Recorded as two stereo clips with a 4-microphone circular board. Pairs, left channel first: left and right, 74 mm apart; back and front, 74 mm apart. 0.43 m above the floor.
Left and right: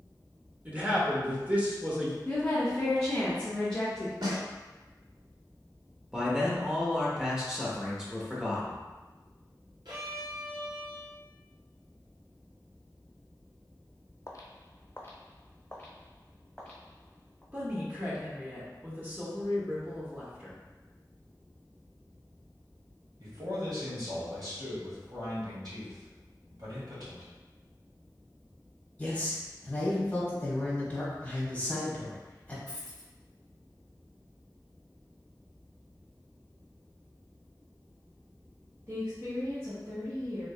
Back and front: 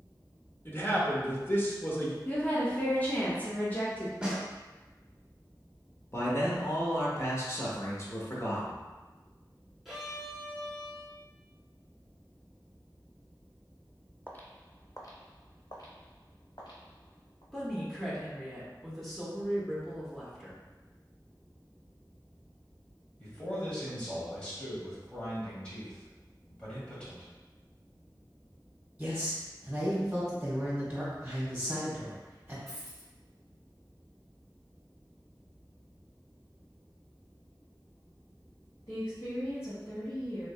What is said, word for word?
It happened that this was a... You had a fair chance and rejected it. By then, all our past sufferings were forgotten. Bunny, cried Henriette, with a silvery ripple of laughter. Before this insult I stood with grinding teeth, but impotent. Yes, and I even felt that they were in the dark behind the side door. And the experience of thirty years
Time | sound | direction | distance
0.7 | a man speaking | 145° right | 0.9 m
2.2 | a woman speaking | 150° left | 0.8 m
4.2 | a snare drum | 80° right | 0.9 m
6.1 | a man speaking | 165° right | 1.0 m
9.8 | a violin | 90° right | 1.4 m
14.3 | footsteps | 110° left | 0.7 m
17.5 | a woman speaking | 90° right | 1.0 m
23.2 | a man speaking | 105° right | 1.8 m
29.0 | a man speaking | 50° left | 1.2 m
32.7 | a dropped coin | 90° right | 1.7 m
38.9 | a woman speaking | 130° right | 1.7 m